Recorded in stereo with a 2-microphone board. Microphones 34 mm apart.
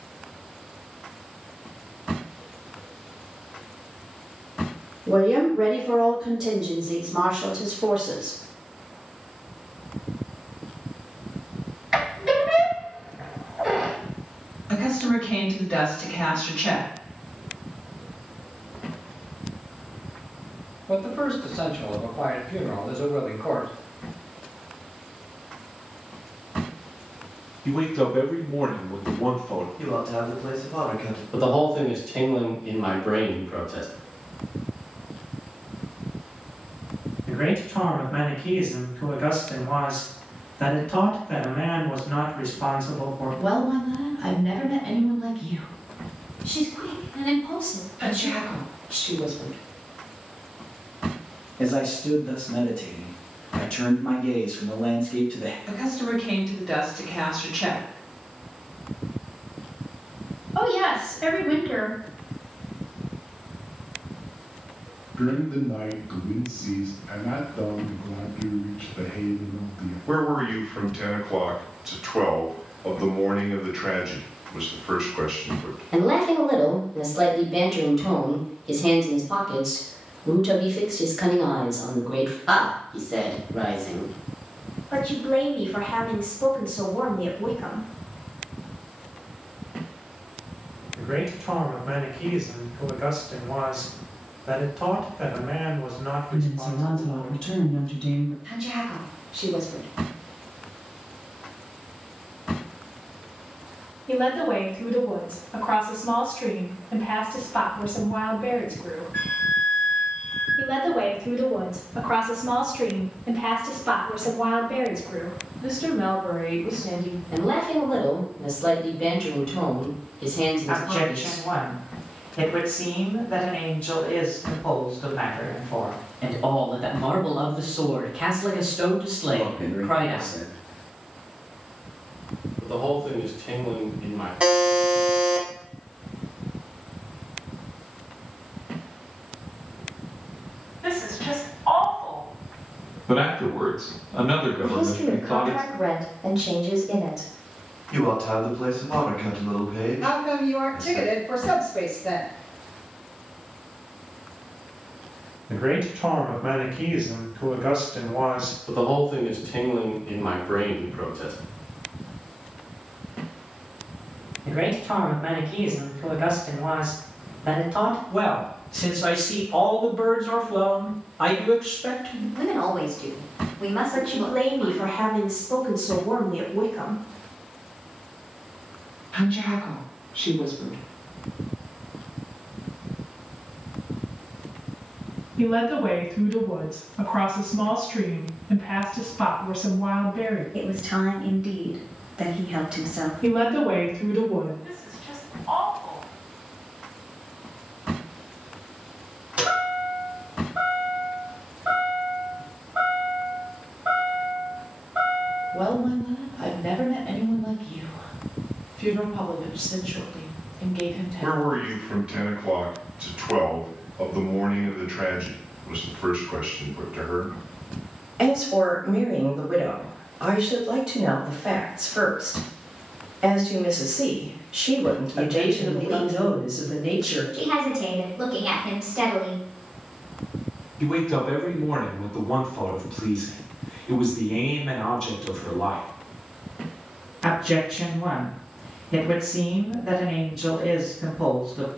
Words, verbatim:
William, ready for all contingencies, marshalled his forces. A customer came to the desk to cash a check. But the first essential of a quiet funeral is a willing corpse. He wakes up every morning with the one thought. You ought to have the place of honor kept. But the whole thing is tingling in my brain, he protested. The great charm of Manichaeism to Augustine was that it taught that a man was not responsible for... Well, my lad, I've never met anyone like you. She's quick and impulsive. A jackal, she whispered. As I stood thus meditating, I turned my gaze from the landscape to the... A customer came to the desk to cash a check. Oh yes, every winter. During the night, the wind ceased, and at dawn we gladly reached the haven of the... Where were you from ten o'clock to twelve of the morning of the tragedy, was the first question put. And laughing a little, in a slightly bantering tone, his hands in his pockets, Rouletabille fixed his cunning eyes on the great... Ah, he said, rising. But you blame me for having spoken so warmly at Wickham. The great charm of Manichaeism to Augustine was that it taught that a man was not responsible... And Sir Lancelot returned after Dame... A jackal, she whispered. He led the way through the woods, across a small stream, and past a spot where some wild berries grew. He led the way through the woods, across a small stream, and past a spot where some wild berries grew. Mister Melbury was standing... And laughing a little, in a slightly bantering tone, his hands in his pockets... Objection one. It would seem that an angel is composed of matter and form. And all that that marvel of the sword, cast like a stone to slay, oh, Henry, cried out. But the whole thing is tingling in my... This is just awful. But afterwards, another government... The history of contract rent and changes in it. You ought to have the place of honor kept, little page. How come you aren't ticketed for subspace then? The great charm of Manichaeism to Augustine was... But the whole thing is tingling in my brain, he protested. The great charm of Manichaeism to Augustine was that it taught... Well, since I see all the birds are flown, I do expect... Women always do. We must let you blame me for having spoken so warmly at Wickham. A jackal, she whispered. He led the way through the woods, across a small stream, and past a spot where some wild berries... It was time, indeed, that he helped himself. He led the way through the wood. This is just awful. Well, my lad, I've never met anyone like you. Funeral Pavlovich said shortly, and gave him ten. Where were you from ten o'clock to twelve of the morning of the tragedy, was the first question put to her. As for marrying the widow, I should like to know the facts first. As to Missus C, she wouldn't be occasionally unnoticed of the nature. She hesitated, looking at him steadily. He waked up every morning with the one thought of pleasing. It was the aim and object of her life. Objection one. It would seem that an angel is composed of...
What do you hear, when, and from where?
5.1 s a woman speaking: 15° right (ahead or behind), 0.9 m
11.9 s a squeak: 10° right (ahead or behind), 1.3 m
14.7 s a woman speaking: 35° left (ahead or behind), 1.6 m
20.9 s a man speaking: 10° left (ahead or behind), 0.9 m
27.6 s a man speaking: 20° left (ahead or behind), 0.9 m
29.8 s a man speaking: 10° left (ahead or behind), 1.1 m
31.3 s a man speaking: 5° right (ahead or behind), 1.3 m
37.3 s a man speaking: 30° left (ahead or behind), 2.0 m
43.4 s a woman speaking: 10° right (ahead or behind), 1.9 m
46.4 s a woman speaking: 50° left (ahead or behind), 1.9 m
48.0 s a woman speaking: 35° right (ahead or behind), 1.1 m
51.6 s a man speaking: 35° left (ahead or behind), 1.1 m
55.7 s a woman speaking: 5° left (ahead or behind), 1.1 m
60.5 s a woman speaking: 5° left (ahead or behind), 1.1 m
65.2 s a man speaking: 25° left (ahead or behind), 1.0 m
70.1 s a man speaking: 15° right (ahead or behind), 0.9 m
75.9 s a woman speaking: 5° right (ahead or behind), 0.9 m
82.5 s a woman speaking: 5° right (ahead or behind), 1.0 m
84.9 s a woman speaking: 40° left (ahead or behind), 1.3 m
91.0 s a man speaking: 15° right (ahead or behind), 1.1 m
96.3 s a woman speaking: 25° left (ahead or behind), 1.8 m
98.4 s a woman speaking: 20° right (ahead or behind), 0.9 m
104.1 s a woman speaking: 45° left (ahead or behind), 1.2 m
109.1 s a flute: 45° left (ahead or behind), 1.2 m
110.6 s a woman speaking: 10° right (ahead or behind), 1.0 m
115.6 s a woman speaking: 20° right (ahead or behind), 1.5 m
117.3 s a woman speaking: 20° left (ahead or behind), 1.1 m
120.7 s a man speaking: 45° left (ahead or behind), 1.8 m
126.2 s a man speaking: 20° right (ahead or behind), 1.2 m
129.3 s a man speaking: 25° left (ahead or behind), 0.9 m
132.6 s a man speaking: centre (ahead or behind), 1.2 m
134.4 s a buzzer: 30° right (ahead or behind), 0.6 m
140.8 s a woman speaking: 45° left (ahead or behind), 2.0 m
143.1 s a man speaking: centre (ahead or behind), 1.5 m
144.6 s a woman speaking: 10° right (ahead or behind), 0.9 m
147.9 s a man speaking: 35° left (ahead or behind), 1.7 m
150.0 s a woman speaking: 5° left (ahead or behind), 0.9 m
155.5 s a man speaking: 35° right (ahead or behind), 1.1 m
158.7 s a man speaking: 50° left (ahead or behind), 1.7 m
164.4 s a man speaking: 40° right (ahead or behind), 1.1 m
168.1 s a man speaking: 10° left (ahead or behind), 1.0 m
172.3 s a woman speaking: 20° left (ahead or behind), 1.8 m
173.9 s a woman speaking: 10° left (ahead or behind), 1.7 m
179.1 s a woman speaking: 40° left (ahead or behind), 1.4 m
185.4 s a woman speaking: 20° left (ahead or behind), 2.0 m
190.5 s a woman speaking: 30° right (ahead or behind), 1.1 m
193.2 s a woman speaking: 25° left (ahead or behind), 1.5 m
194.6 s a woman speaking: 10° right (ahead or behind), 1.3 m
199.4 s a chime: 40° right (ahead or behind), 1.1 m
205.5 s a woman speaking: 15° left (ahead or behind), 1.2 m
211.2 s a man speaking: 25° right (ahead or behind), 1.1 m
218.2 s a woman speaking: 20° right (ahead or behind), 1.2 m
225.1 s a man speaking: 20° right (ahead or behind), 1.0 m
227.3 s a woman speaking: 10° right (ahead or behind), 1.1 m
230.8 s a man speaking: 25° left (ahead or behind), 1.5 m
237.2 s a man speaking: 5° left (ahead or behind), 1.8 m